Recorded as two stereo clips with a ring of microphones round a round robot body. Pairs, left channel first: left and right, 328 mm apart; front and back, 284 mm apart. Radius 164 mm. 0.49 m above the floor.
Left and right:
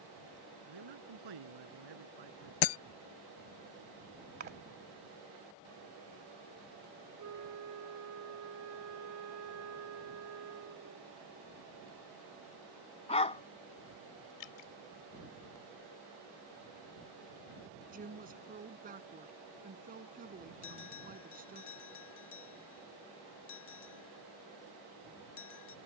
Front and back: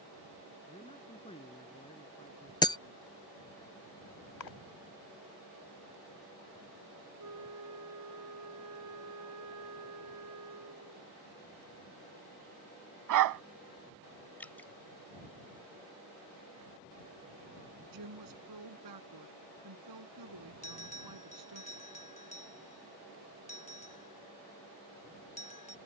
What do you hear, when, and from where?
0.7 s a man speaking: 75° right
2.6 s breaking glass: 75° left
4.4 s a splash: 30° right
7.2 s a flute: 135° right
13.1 s a dog barking: 160° left
14.4 s dripping: 85° left
17.9 s a woman speaking: 155° right
20.6 s a bell: 65° left